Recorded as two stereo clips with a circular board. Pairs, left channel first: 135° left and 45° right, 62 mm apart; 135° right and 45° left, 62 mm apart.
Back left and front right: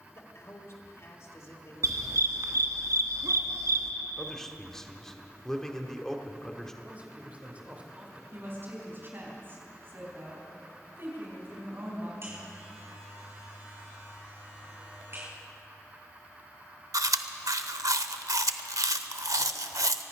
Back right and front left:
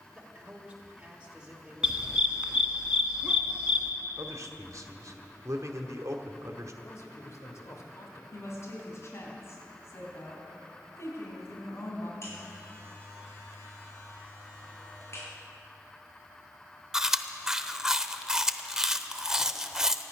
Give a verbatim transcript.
Other species living in the open under circumstances often. You must take his chance, said Belle, thinking within her own mind.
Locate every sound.
0.1 s a man speaking: 115° left, 2.5 m
1.8 s a dog barking: 25° right, 2 m
4.2 s a man speaking: 55° left, 1.5 m
6.8 s a man speaking: 105° right, 2.5 m
8.3 s a woman speaking: 95° right, 4 m
12.2 s a buzzer: 90° right, 5.5 m
16.9 s chewing: 35° right, 0.7 m